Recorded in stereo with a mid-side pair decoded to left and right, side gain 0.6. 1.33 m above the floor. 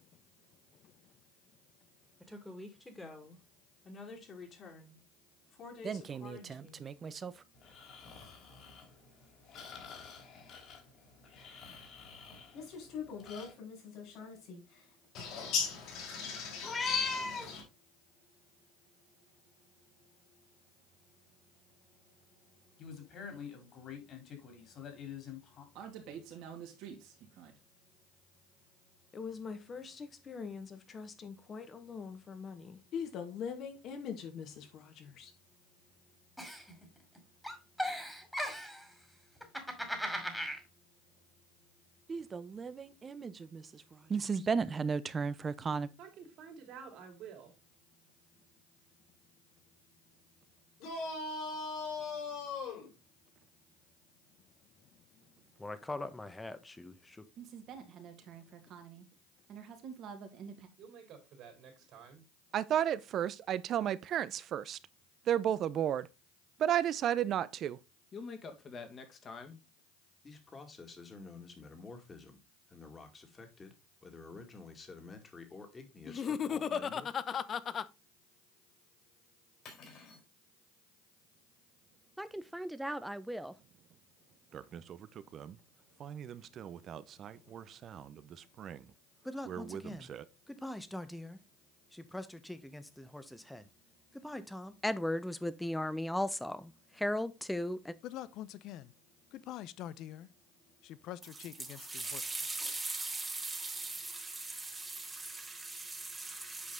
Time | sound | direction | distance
2.2 | a woman speaking | 5° right | 2 m
5.8 | a man speaking | 35° right | 0.8 m
7.5 | snoring | 55° left | 3.5 m
12.5 | a woman speaking | 60° left | 5 m
15.2 | a bird | 65° left | 4.5 m
16.6 | a cat meowing | 30° left | 1.8 m
22.8 | a man speaking | 50° left | 3.5 m
25.8 | a man speaking | 70° right | 2.5 m
29.1 | a woman speaking | 30° left | 1.6 m
32.9 | a woman speaking | 60° left | 2 m
36.4 | a giggle | straight ahead | 2.5 m
42.1 | a woman speaking | 30° right | 0.9 m
44.1 | a woman speaking | 30° right | 0.7 m
46.0 | a woman speaking | 65° right | 3 m
50.8 | a shout | 65° left | 5 m
55.6 | a man speaking | 10° left | 1.1 m
57.4 | a woman speaking | 55° right | 2 m
60.8 | a man speaking | 60° right | 3.5 m
62.5 | a woman speaking | 50° right | 0.6 m
68.1 | a man speaking | 35° left | 2 m
70.2 | a man speaking | 25° left | 2 m
76.1 | laughter | 35° left | 0.8 m
79.7 | cutlery clinking | 55° left | 3.5 m
82.2 | a woman speaking | 5° right | 0.6 m
84.5 | a man speaking | 50° right | 0.8 m
89.2 | a man speaking | 5° left | 1.1 m
94.8 | a woman speaking | straight ahead | 0.7 m
98.0 | a man speaking | 60° left | 0.7 m
101.2 | a running tap | 20° right | 1.6 m